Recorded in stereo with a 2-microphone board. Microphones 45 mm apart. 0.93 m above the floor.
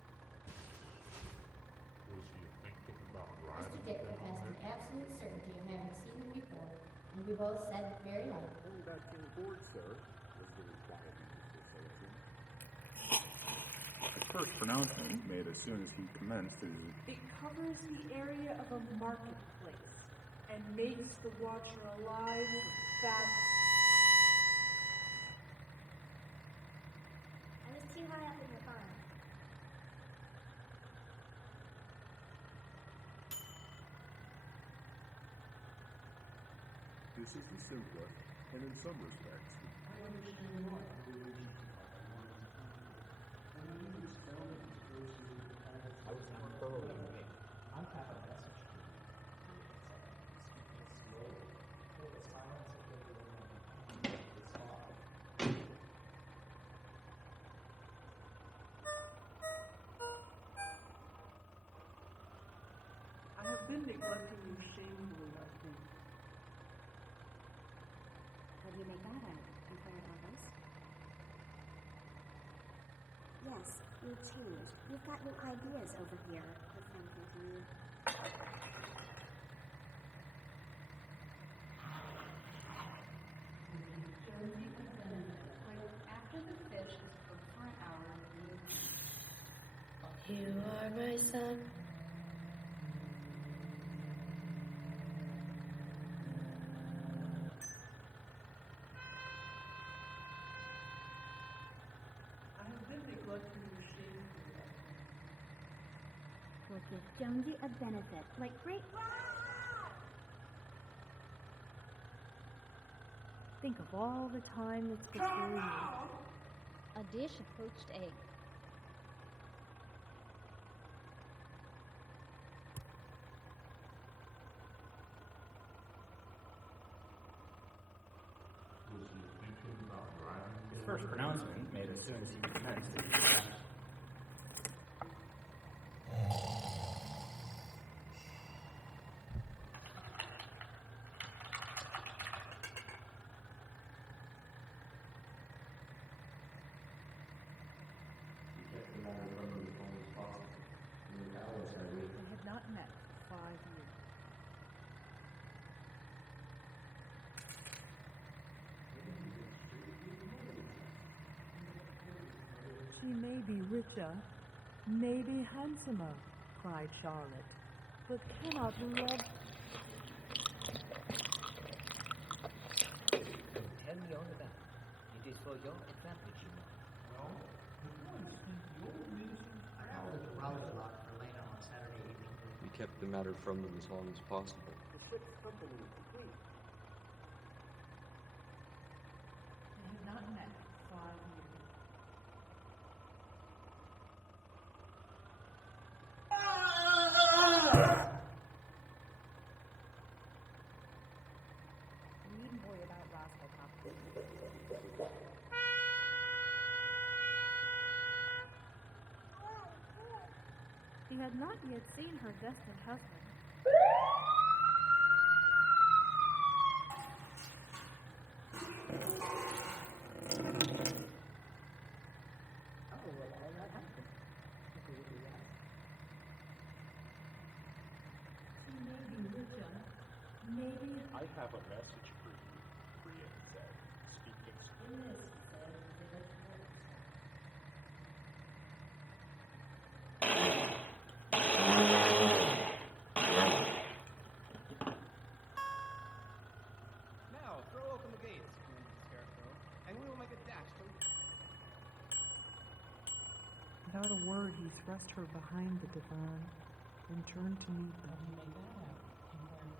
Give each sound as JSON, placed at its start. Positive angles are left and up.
{"t": 0.5, "sound": "footsteps", "side_deg": -70, "distance_m": 8.0}
{"t": 2.1, "sound": "a man speaking", "side_deg": -40, "distance_m": 2.5}
{"t": 3.5, "sound": "a woman speaking", "side_deg": -60, "distance_m": 8.0}
{"t": 8.6, "sound": "a man speaking", "side_deg": 70, "distance_m": 0.9}
{"t": 12.6, "sound": "a hiss", "side_deg": 40, "distance_m": 0.8}
{"t": 14.2, "sound": "a man speaking", "side_deg": 55, "distance_m": 1.0}
{"t": 17.1, "sound": "a woman speaking", "side_deg": -50, "distance_m": 3.0}
{"t": 22.3, "sound": "a violin", "side_deg": -65, "distance_m": 0.6}
{"t": 27.6, "sound": "a woman speaking", "side_deg": -60, "distance_m": 4.5}
{"t": 33.3, "sound": "a microwave", "side_deg": -10, "distance_m": 1.0}
{"t": 37.1, "sound": "a man speaking", "side_deg": -65, "distance_m": 1.6}
{"t": 39.9, "sound": "a man speaking", "side_deg": -65, "distance_m": 6.0}
{"t": 46.0, "sound": "a man speaking", "side_deg": -35, "distance_m": 3.5}
{"t": 47.7, "sound": "a man speaking", "side_deg": -65, "distance_m": 6.0}
{"t": 53.9, "sound": "a door slam", "side_deg": 15, "distance_m": 1.1}
{"t": 58.8, "sound": "a ringtone", "side_deg": 50, "distance_m": 0.5}
{"t": 63.4, "sound": "a woman speaking", "side_deg": -55, "distance_m": 2.5}
{"t": 68.6, "sound": "a woman speaking", "side_deg": -55, "distance_m": 2.0}
{"t": 73.4, "sound": "a woman speaking", "side_deg": -60, "distance_m": 2.5}
{"t": 78.1, "sound": "breaking glass", "side_deg": -50, "distance_m": 3.0}
{"t": 81.7, "sound": "a zipper", "side_deg": -30, "distance_m": 7.0}
{"t": 83.7, "sound": "a woman speaking", "side_deg": -40, "distance_m": 9.5}
{"t": 86.1, "sound": "a woman speaking", "side_deg": -45, "distance_m": 7.0}
{"t": 88.7, "sound": "laughter", "side_deg": -30, "distance_m": 1.7}
{"t": 90.0, "sound": "singing", "side_deg": -30, "distance_m": 1.7}
{"t": 91.7, "sound": "singing", "side_deg": -55, "distance_m": 2.5}
{"t": 97.6, "sound": "a bell", "side_deg": -85, "distance_m": 4.5}
{"t": 98.9, "sound": "a trumpet", "side_deg": -30, "distance_m": 2.5}
{"t": 102.6, "sound": "a woman speaking", "side_deg": -70, "distance_m": 6.0}
{"t": 106.7, "sound": "a woman speaking", "side_deg": 35, "distance_m": 0.8}
{"t": 108.9, "sound": "a scream", "side_deg": -85, "distance_m": 4.5}
{"t": 113.6, "sound": "a woman speaking", "side_deg": 45, "distance_m": 0.7}
{"t": 115.1, "sound": "a shout", "side_deg": -60, "distance_m": 10.0}
{"t": 117.0, "sound": "a woman speaking", "side_deg": 20, "distance_m": 0.6}
{"t": 122.8, "sound": "a thud", "side_deg": 50, "distance_m": 1.0}
{"t": 128.9, "sound": "a man speaking", "side_deg": -20, "distance_m": 5.0}
{"t": 130.7, "sound": "a man speaking", "side_deg": -50, "distance_m": 4.0}
{"t": 132.4, "sound": "tearing paper", "side_deg": 50, "distance_m": 1.0}
{"t": 135.0, "sound": "snoring", "side_deg": -15, "distance_m": 1.4}
{"t": 139.7, "sound": "typing on a keyboard", "side_deg": -40, "distance_m": 3.5}
{"t": 142.5, "sound": "dishes clattering", "side_deg": -75, "distance_m": 2.0}
{"t": 148.6, "sound": "a man speaking", "side_deg": -65, "distance_m": 7.5}
{"t": 152.2, "sound": "a woman speaking", "side_deg": -70, "distance_m": 1.2}
{"t": 157.4, "sound": "a crack", "side_deg": -60, "distance_m": 3.0}
{"t": 158.9, "sound": "a man speaking", "side_deg": -65, "distance_m": 7.5}
{"t": 162.9, "sound": "a woman speaking", "side_deg": -45, "distance_m": 0.7}
{"t": 168.2, "sound": "chewing", "side_deg": 20, "distance_m": 0.7}
{"t": 173.5, "sound": "a man speaking", "side_deg": -30, "distance_m": 1.9}
{"t": 177.0, "sound": "a man speaking", "side_deg": -55, "distance_m": 5.5}
{"t": 179.8, "sound": "a man speaking", "side_deg": -20, "distance_m": 5.0}
{"t": 182.6, "sound": "a man speaking", "side_deg": -15, "distance_m": 1.0}
{"t": 184.9, "sound": "a man speaking", "side_deg": 60, "distance_m": 1.6}
{"t": 189.8, "sound": "a woman speaking", "side_deg": -75, "distance_m": 5.0}
{"t": 196.3, "sound": "a scream", "side_deg": -60, "distance_m": 2.5}
{"t": 202.2, "sound": "a woman speaking", "side_deg": 60, "distance_m": 1.0}
{"t": 203.8, "sound": "a whoosh", "side_deg": -50, "distance_m": 6.0}
{"t": 205.5, "sound": "a trumpet", "side_deg": 35, "distance_m": 1.3}
{"t": 209.3, "sound": "a child speaking", "side_deg": 75, "distance_m": 1.4}
{"t": 211.1, "sound": "a woman speaking", "side_deg": 50, "distance_m": 0.8}
{"t": 213.7, "sound": "a siren", "side_deg": -75, "distance_m": 5.0}
{"t": 216.9, "sound": "dishes clattering", "side_deg": -75, "distance_m": 7.5}
{"t": 218.9, "sound": "dripping", "side_deg": -70, "distance_m": 1.9}
{"t": 222.9, "sound": "a man speaking", "side_deg": -60, "distance_m": 2.0}
{"t": 228.6, "sound": "a woman speaking", "side_deg": -45, "distance_m": 5.5}
{"t": 231.1, "sound": "a man speaking", "side_deg": -35, "distance_m": 1.9}
{"t": 234.8, "sound": "a woman speaking", "side_deg": -45, "distance_m": 3.5}
{"t": 240.2, "sound": "a blender", "side_deg": 35, "distance_m": 0.8}
{"t": 245.6, "sound": "a guitar", "side_deg": 5, "distance_m": 0.9}
{"t": 247.3, "sound": "a man speaking", "side_deg": 20, "distance_m": 1.9}
{"t": 251.0, "sound": "a bicycle bell", "side_deg": -45, "distance_m": 2.5}
{"t": 253.9, "sound": "a woman speaking", "side_deg": -45, "distance_m": 0.8}
{"t": 258.1, "sound": "a woman speaking", "side_deg": -25, "distance_m": 4.5}